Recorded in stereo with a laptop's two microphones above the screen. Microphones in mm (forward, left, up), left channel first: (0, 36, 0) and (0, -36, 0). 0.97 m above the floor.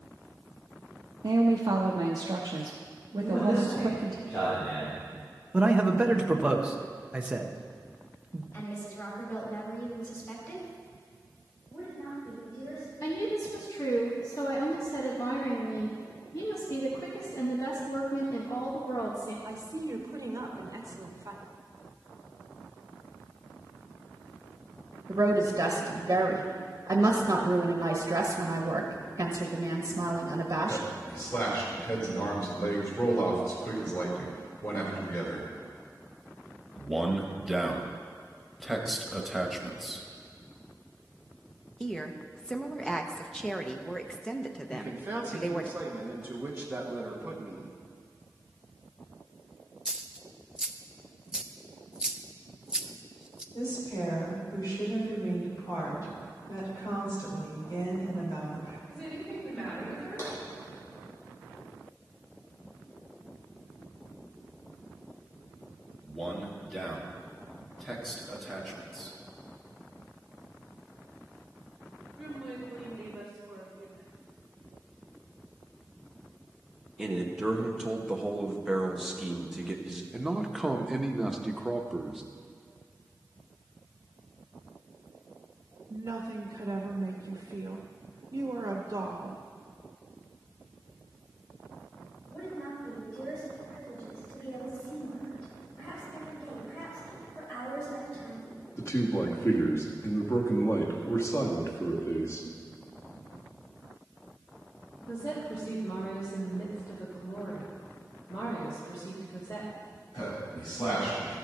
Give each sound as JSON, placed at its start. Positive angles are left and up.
{"t": 1.2, "sound": "a woman speaking", "side_deg": -75, "distance_m": 0.8}
{"t": 3.2, "sound": "a man speaking", "side_deg": 35, "distance_m": 3.0}
{"t": 5.5, "sound": "a man speaking", "side_deg": -15, "distance_m": 0.6}
{"t": 8.5, "sound": "a woman speaking", "side_deg": 40, "distance_m": 3.5}
{"t": 11.7, "sound": "a woman speaking", "side_deg": 35, "distance_m": 3.5}
{"t": 13.0, "sound": "a woman speaking", "side_deg": 50, "distance_m": 1.0}
{"t": 19.4, "sound": "a woman speaking", "side_deg": -50, "distance_m": 1.2}
{"t": 25.1, "sound": "a woman speaking", "side_deg": -45, "distance_m": 1.1}
{"t": 30.7, "sound": "a man speaking", "side_deg": 50, "distance_m": 3.5}
{"t": 36.8, "sound": "a man speaking", "side_deg": 0, "distance_m": 1.3}
{"t": 41.8, "sound": "a woman speaking", "side_deg": 10, "distance_m": 0.7}
{"t": 44.7, "sound": "a man speaking", "side_deg": -25, "distance_m": 1.2}
{"t": 49.9, "sound": "a dropped coin", "side_deg": -10, "distance_m": 0.5}
{"t": 53.5, "sound": "a woman speaking", "side_deg": 65, "distance_m": 3.5}
{"t": 58.9, "sound": "a woman speaking", "side_deg": 5, "distance_m": 3.5}
{"t": 60.2, "sound": "tapping", "side_deg": 35, "distance_m": 2.5}
{"t": 66.0, "sound": "a man speaking", "side_deg": 5, "distance_m": 1.2}
{"t": 72.2, "sound": "a woman speaking", "side_deg": -5, "distance_m": 2.5}
{"t": 77.0, "sound": "a man speaking", "side_deg": -10, "distance_m": 0.8}
{"t": 80.1, "sound": "a man speaking", "side_deg": -5, "distance_m": 0.8}
{"t": 85.9, "sound": "a woman speaking", "side_deg": -65, "distance_m": 0.9}
{"t": 92.3, "sound": "a woman speaking", "side_deg": 20, "distance_m": 4.0}
{"t": 98.8, "sound": "a man speaking", "side_deg": 40, "distance_m": 1.5}
{"t": 105.1, "sound": "a woman speaking", "side_deg": 70, "distance_m": 2.0}
{"t": 110.1, "sound": "a man speaking", "side_deg": 75, "distance_m": 4.5}